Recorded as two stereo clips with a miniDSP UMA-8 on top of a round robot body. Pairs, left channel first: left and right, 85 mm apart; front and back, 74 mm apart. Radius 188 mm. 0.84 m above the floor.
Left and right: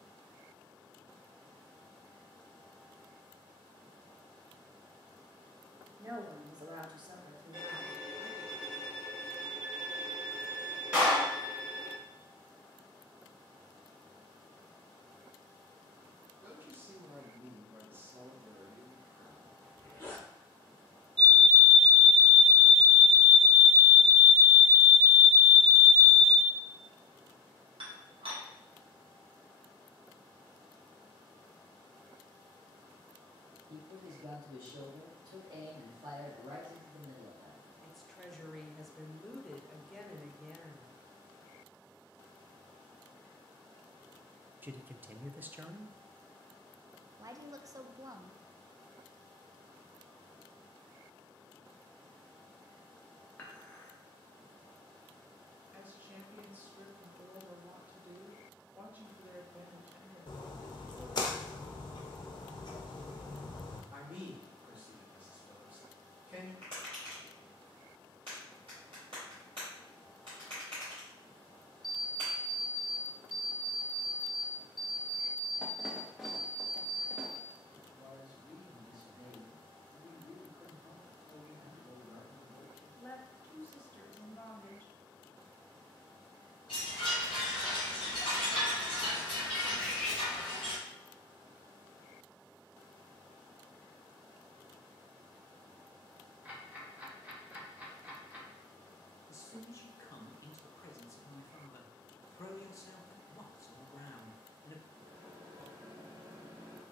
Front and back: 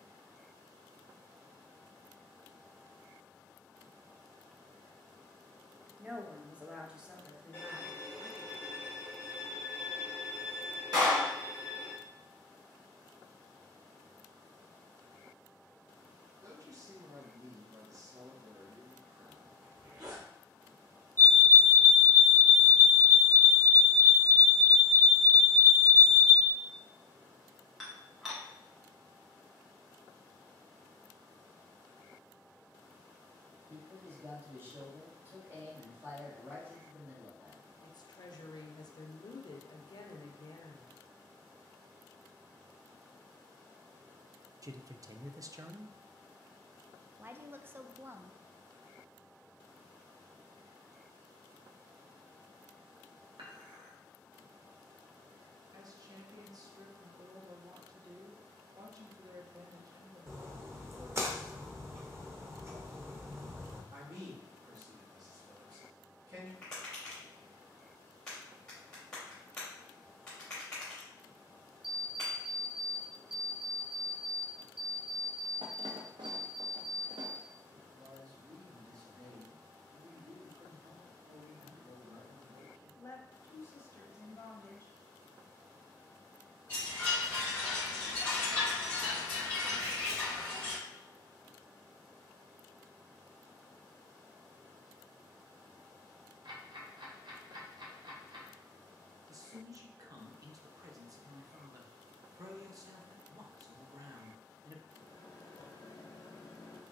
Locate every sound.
6.0 s a woman speaking: 125° right, 0.9 m; by 8.5 s 95° right, 2 m
7.5 s a violin: 60° right, 0.5 m
10.9 s a clap: 170° right, 1.4 m
16.4 s a man speaking: 150° right, 1.2 m
19.6 s a zipper: 155° left, 1.5 m
21.2 s a fire alarm: 10° left, 1.5 m
27.8 s dishes clattering: 95° right, 1.0 m
33.7 s a man speaking: 125° right, 1.8 m
37.8 s a woman speaking: straight ahead, 0.7 m
44.6 s a man speaking: 155° right, 0.5 m
47.2 s a woman speaking: 125° right, 0.5 m
53.4 s dishes clattering: 160° left, 0.6 m
55.7 s a woman speaking: 160° right, 1.0 m
60.3 s a splash: 125° left, 0.7 m
63.9 s a man speaking: 160° right, 1.7 m
66.6 s tapping: 80° right, 0.7 m
71.8 s an alarm clock: straight behind, 0.5 m
77.7 s a man speaking: 165° right, 1.8 m
83.0 s a woman speaking: 35° left, 0.9 m
86.7 s a chime: 65° left, 0.8 m
89.8 s cutlery clinking: 175° left, 1.1 m
96.5 s ticking: 165° right, 0.9 m
99.3 s a man speaking: 145° left, 0.8 m
104.9 s a microwave: 35° right, 0.9 m